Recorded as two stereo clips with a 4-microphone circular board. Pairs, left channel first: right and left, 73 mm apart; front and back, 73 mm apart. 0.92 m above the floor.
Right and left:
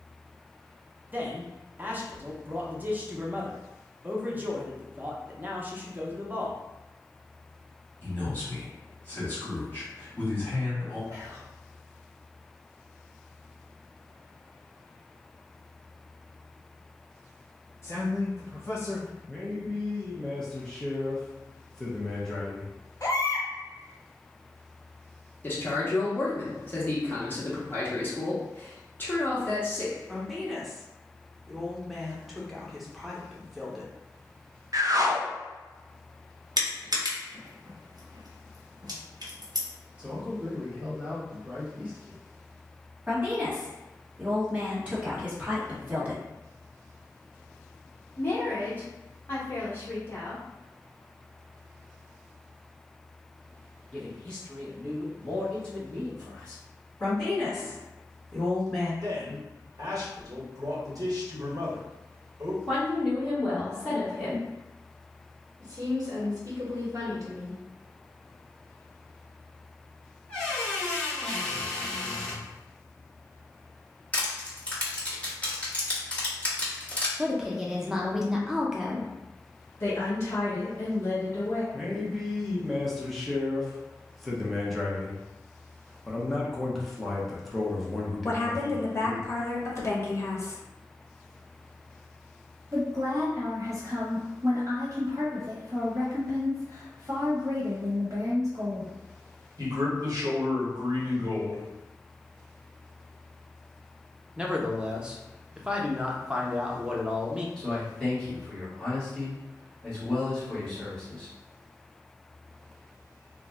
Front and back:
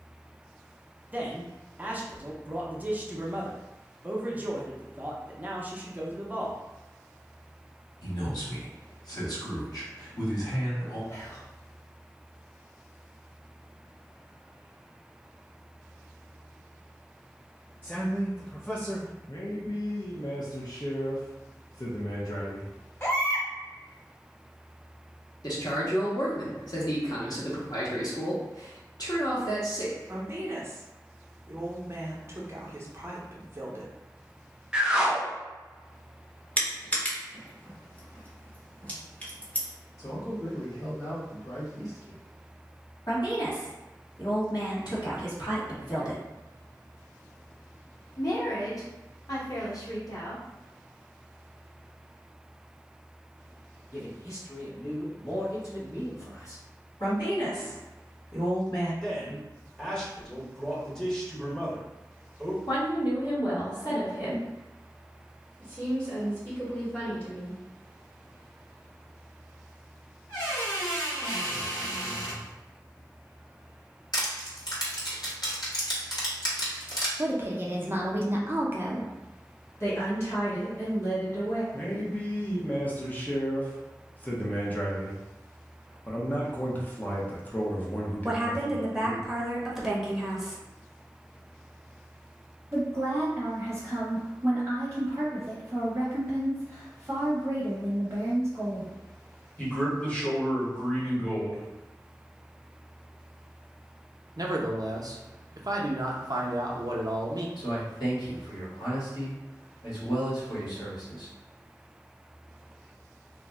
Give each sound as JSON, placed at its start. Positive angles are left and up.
{"t": 1.1, "sound": "a man speaking", "azimuth_deg": 130, "distance_m": 0.6}
{"t": 8.0, "sound": "a man speaking", "azimuth_deg": -25, "distance_m": 1.4}
{"t": 11.1, "sound": "whispering", "azimuth_deg": 45, "distance_m": 0.5}
{"t": 17.8, "sound": "a man speaking", "azimuth_deg": -60, "distance_m": 1.1}
{"t": 19.3, "sound": "a man speaking", "azimuth_deg": -10, "distance_m": 0.5}
{"t": 23.0, "sound": "a baby crying", "azimuth_deg": -45, "distance_m": 1.4}
{"t": 25.4, "sound": "a man speaking", "azimuth_deg": -30, "distance_m": 1.1}
{"t": 30.1, "sound": "a woman speaking", "azimuth_deg": 175, "distance_m": 0.7}
{"t": 34.7, "sound": "a whoosh", "azimuth_deg": 100, "distance_m": 0.5}
{"t": 36.6, "sound": "crushing", "azimuth_deg": 70, "distance_m": 0.9}
{"t": 40.0, "sound": "a man speaking", "azimuth_deg": 20, "distance_m": 1.3}
{"t": 43.1, "sound": "a woman speaking", "azimuth_deg": 20, "distance_m": 1.3}
{"t": 48.2, "sound": "a woman speaking", "azimuth_deg": -35, "distance_m": 1.2}
{"t": 53.9, "sound": "a man speaking", "azimuth_deg": -15, "distance_m": 1.0}
{"t": 57.0, "sound": "a woman speaking", "azimuth_deg": 5, "distance_m": 1.8}
{"t": 59.0, "sound": "a man speaking", "azimuth_deg": 80, "distance_m": 1.1}
{"t": 62.7, "sound": "a woman speaking", "azimuth_deg": -10, "distance_m": 1.4}
{"t": 65.6, "sound": "a woman speaking", "azimuth_deg": 65, "distance_m": 1.1}
{"t": 70.3, "sound": "a squeak", "azimuth_deg": -10, "distance_m": 1.4}
{"t": 74.1, "sound": "crushing", "azimuth_deg": -20, "distance_m": 1.1}
{"t": 77.2, "sound": "a woman speaking", "azimuth_deg": 165, "distance_m": 0.6}
{"t": 79.8, "sound": "a woman speaking", "azimuth_deg": -50, "distance_m": 1.2}
{"t": 81.7, "sound": "a man speaking", "azimuth_deg": 0, "distance_m": 0.6}
{"t": 88.2, "sound": "a woman speaking", "azimuth_deg": -100, "distance_m": 0.7}
{"t": 92.7, "sound": "a woman speaking", "azimuth_deg": 125, "distance_m": 0.8}
{"t": 99.6, "sound": "a man speaking", "azimuth_deg": 70, "distance_m": 1.0}
{"t": 104.4, "sound": "a man speaking", "azimuth_deg": 165, "distance_m": 0.5}
{"t": 107.6, "sound": "a man speaking", "azimuth_deg": -10, "distance_m": 1.4}